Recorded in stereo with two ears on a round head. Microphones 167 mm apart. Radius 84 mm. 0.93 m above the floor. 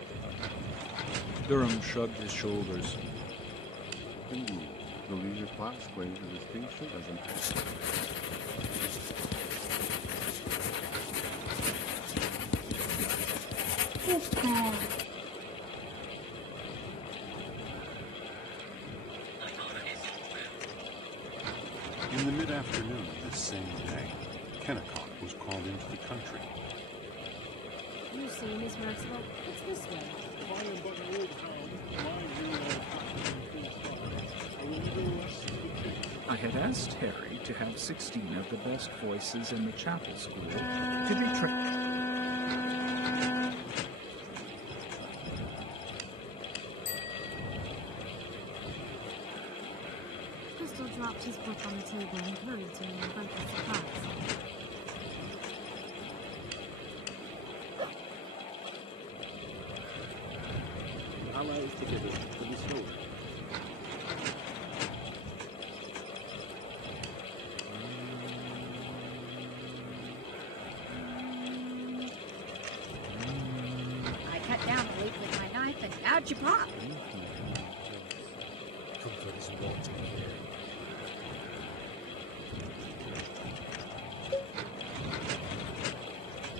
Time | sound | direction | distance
1.5 | a man speaking | 5° left (ahead or behind) | ?
4.3 | a man speaking | 15° left (ahead or behind) | ?
7.3 | writing | 65° left (ahead or behind) | ?
14.0 | a child speaking | 20° right (ahead or behind) | ?
19.4 | whispering | 65° right (ahead or behind) | ?
22.1 | a man speaking | 5° right (ahead or behind) | ?
28.1 | a woman speaking | 25° left (ahead or behind) | ?
30.4 | a man speaking | 45° left (ahead or behind) | ?
36.3 | a man speaking | 60° right (ahead or behind) | ?
40.5 | a violin | 15° left (ahead or behind) | ?
46.9 | a bicycle bell | 40° left (ahead or behind) | ?
50.6 | a woman speaking | 20° right (ahead or behind) | ?
57.4 | a zipper | 25° right (ahead or behind) | ?
61.2 | a man speaking | 65° right (ahead or behind) | ?
67.7 | singing | 80° right | ?
74.3 | a woman speaking | 55° right (ahead or behind) | ?
76.8 | a man speaking | 90° right | ?
79.0 | a man speaking | 55° left (ahead or behind) | ?
84.3 | a cowbell | 10° left (ahead or behind) | ?